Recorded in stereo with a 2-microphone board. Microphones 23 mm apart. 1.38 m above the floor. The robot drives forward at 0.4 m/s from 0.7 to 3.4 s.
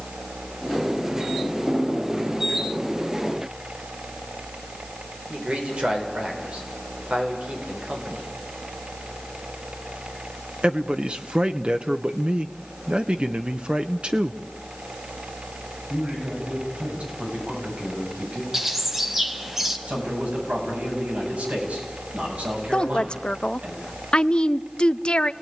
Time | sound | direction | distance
5.3 | a man speaking | 65° right (ahead or behind) | 6 m
10.6 | a man speaking | 50° right (ahead or behind) | 0.8 m
15.9 | a man speaking | 70° right (ahead or behind) | 8 m
18.5 | a bird | 15° right (ahead or behind) | 1.7 m
19.9 | a man speaking | 85° right | 9 m
22.7 | a woman speaking | 40° left (ahead or behind) | 0.7 m